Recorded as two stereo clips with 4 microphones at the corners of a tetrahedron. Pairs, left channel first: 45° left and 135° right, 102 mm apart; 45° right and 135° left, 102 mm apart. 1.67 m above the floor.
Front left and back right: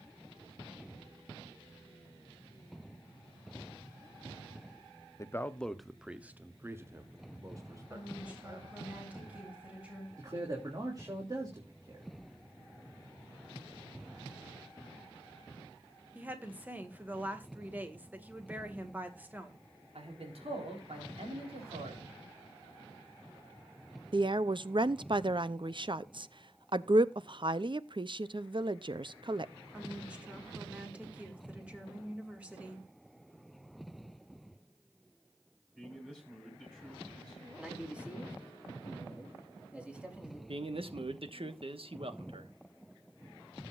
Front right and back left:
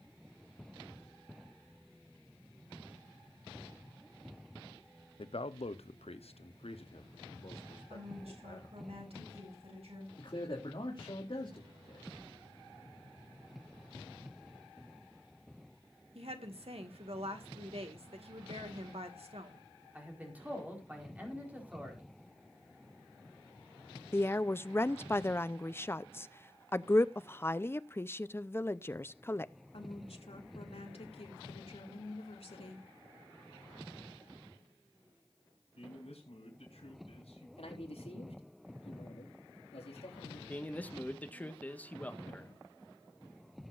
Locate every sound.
5.2 s a man speaking: 15° right, 0.6 m; by 8.8 s 85° right, 2.5 m
7.9 s a woman speaking: 150° left, 8 m
10.2 s a man speaking: 85° right, 3 m
16.1 s a woman speaking: 150° left, 2 m
19.9 s a man speaking: 150° right, 4 m
24.1 s a woman speaking: 110° right, 0.6 m
29.7 s a woman speaking: 55° right, 3 m
35.8 s a man speaking: 50° right, 5 m
37.6 s a man speaking: 55° right, 4 m
40.5 s a man speaking: 120° right, 1.3 m